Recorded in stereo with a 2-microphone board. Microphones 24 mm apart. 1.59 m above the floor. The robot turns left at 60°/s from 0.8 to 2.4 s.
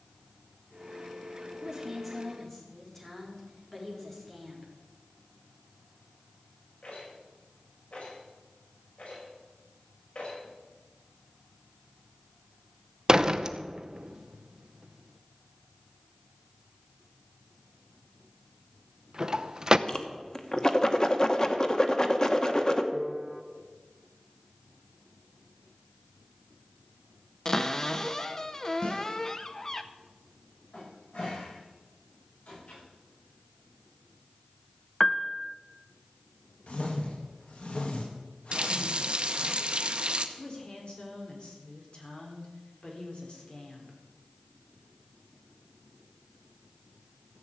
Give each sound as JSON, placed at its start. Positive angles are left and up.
{"t": 1.6, "sound": "a woman speaking", "azimuth_deg": -150, "distance_m": 4.0}
{"t": 6.8, "sound": "a rattle", "side_deg": 80, "distance_m": 5.5}
{"t": 13.1, "sound": "a door slam", "side_deg": -35, "distance_m": 0.7}
{"t": 19.9, "sound": "a whoosh", "side_deg": 30, "distance_m": 1.1}
{"t": 22.9, "sound": "a piano", "side_deg": 0, "distance_m": 0.8}
{"t": 27.4, "sound": "a cupboard door", "side_deg": 20, "distance_m": 0.8}
{"t": 28.8, "sound": "a snare drum", "side_deg": 55, "distance_m": 4.5}
{"t": 30.7, "sound": "a cupboard door", "side_deg": 85, "distance_m": 8.5}
{"t": 35.0, "sound": "a piano", "side_deg": 25, "distance_m": 0.7}
{"t": 36.7, "sound": "a whoosh", "side_deg": 65, "distance_m": 2.0}
{"t": 38.5, "sound": "a running tap", "side_deg": -50, "distance_m": 0.9}
{"t": 40.4, "sound": "a woman speaking", "side_deg": 50, "distance_m": 4.0}